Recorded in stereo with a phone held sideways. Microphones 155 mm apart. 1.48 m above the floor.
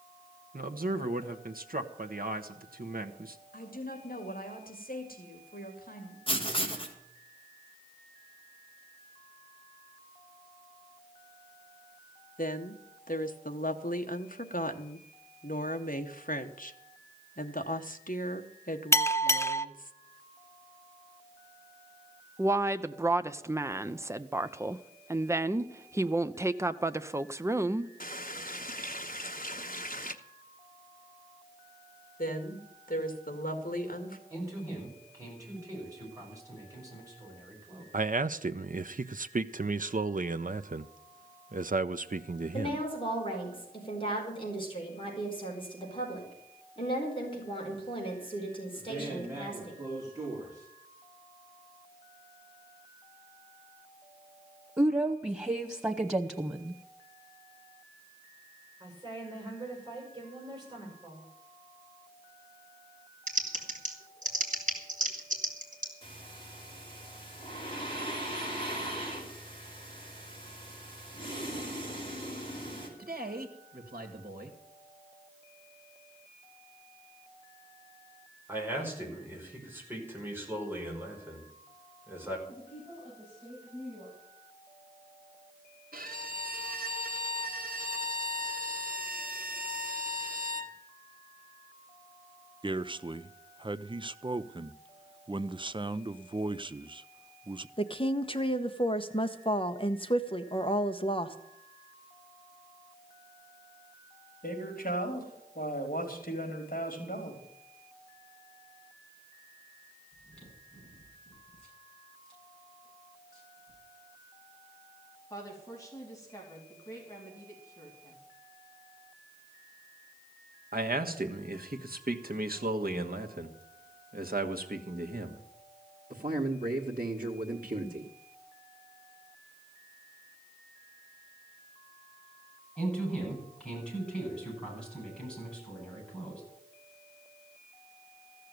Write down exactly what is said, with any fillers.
An observer would have been struck by the eyes of the two men whose... I do not know what I ought to say to you for your kindness. Then there is the lovely, unforgotten Nora May French and the austere Edward Jones. Why, the broadest man, said Bartle, and then he won't take up other folks' room. Then there is the lovely un- Into him came two tailors who promised to make him some extraordinary clothes. I asked him if he could speak to me slowly in Latin, as I was speaking to him. The males of all ranks, if endowed with industry, might be of service to the public, and none of them could want employment suited to his station and capacity. Closed doors. Udo behaves like a gentleman. I say, in the hunger to fight, give them their stomach full. Today, replied the boy. I asked him if he could speak to me slowly in Latin, as I... The people of the state of New York. Scarcely had he spoken when the sound of voices was... The king tree of the forest must fall, and swiftly, or all is lost. Bigger child? Why, what's two hundred thousand dollars? Father fortunately discovered the great remedy that cured him. I asked him if he could speak to me slowly in Latin, as I was speaking to him. The fireman braved the danger with impunity. Into him came two tailors who promised to make him some extraordinary clothes.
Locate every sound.
0.5 s a man speaking: 70° right (ahead or behind), 1.0 m
3.5 s a woman speaking: 70° left (ahead or behind), 2.5 m
6.3 s writing: 35° left (ahead or behind), 1.8 m
12.4 s a woman speaking: 65° left (ahead or behind), 1.2 m
18.9 s a bell: 15° left (ahead or behind), 0.6 m
22.4 s a woman speaking: 20° right (ahead or behind), 0.7 m
28.0 s a running tap: 65° left (ahead or behind), 1.1 m
32.2 s a woman speaking: 65° left (ahead or behind), 2.5 m
34.3 s a man speaking: 20° right (ahead or behind), 7 m
37.9 s a man speaking: 60° right (ahead or behind), 0.5 m
42.5 s a woman speaking: 35° left (ahead or behind), 4.5 m
48.8 s a man speaking: 20° right (ahead or behind), 4.5 m
54.8 s a woman speaking: 15° right (ahead or behind), 1.0 m
58.8 s a woman speaking: 25° right (ahead or behind), 7 m
63.3 s typing on a keyboard: 55° right (ahead or behind), 3 m
66.0 s breathing: 35° left (ahead or behind), 5 m
73.0 s a man speaking: 70° right (ahead or behind), 2 m
78.5 s a man speaking: 15° right (ahead or behind), 5 m
82.5 s a woman speaking: 10° right (ahead or behind), 8 m
85.9 s a violin: 70° right (ahead or behind), 1.7 m
92.6 s a man speaking: 30° right (ahead or behind), 0.6 m
97.8 s a woman speaking: 35° left (ahead or behind), 1.1 m
104.4 s a man speaking: 65° left (ahead or behind), 4 m
110.1 s chewing: 5° left (ahead or behind), 8 m
115.3 s a woman speaking: 20° left (ahead or behind), 3.5 m
120.7 s a man speaking: 75° right (ahead or behind), 1.4 m
126.1 s a man speaking: 65° right (ahead or behind), 1.4 m
132.8 s a man speaking: 5° left (ahead or behind), 9.5 m